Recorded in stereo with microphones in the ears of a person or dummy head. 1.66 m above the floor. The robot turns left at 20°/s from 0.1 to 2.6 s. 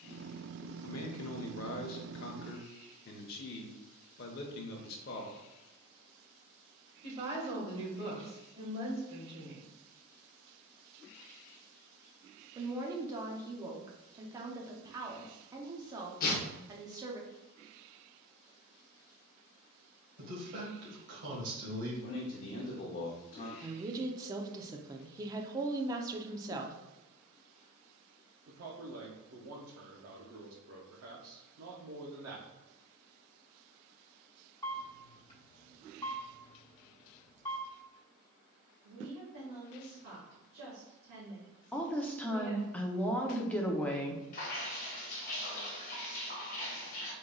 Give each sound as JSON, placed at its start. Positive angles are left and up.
{"t": 0.8, "sound": "a man speaking", "azimuth_deg": 85, "distance_m": 0.7}
{"t": 7.0, "sound": "a woman speaking", "side_deg": -25, "distance_m": 1.7}
{"t": 12.6, "sound": "a woman speaking", "side_deg": -15, "distance_m": 0.6}
{"t": 16.2, "sound": "tearing paper", "side_deg": 50, "distance_m": 1.0}
{"t": 20.2, "sound": "a man speaking", "side_deg": -60, "distance_m": 1.7}
{"t": 22.0, "sound": "a man speaking", "side_deg": 40, "distance_m": 0.7}
{"t": 23.6, "sound": "a woman speaking", "side_deg": -20, "distance_m": 0.6}
{"t": 28.5, "sound": "a man speaking", "side_deg": -60, "distance_m": 0.8}
{"t": 34.6, "sound": "a camera shutter", "side_deg": 20, "distance_m": 1.4}
{"t": 38.8, "sound": "a woman speaking", "side_deg": -55, "distance_m": 2.0}
{"t": 41.7, "sound": "a woman speaking", "side_deg": 15, "distance_m": 0.7}
{"t": 44.3, "sound": "dripping", "side_deg": 45, "distance_m": 1.2}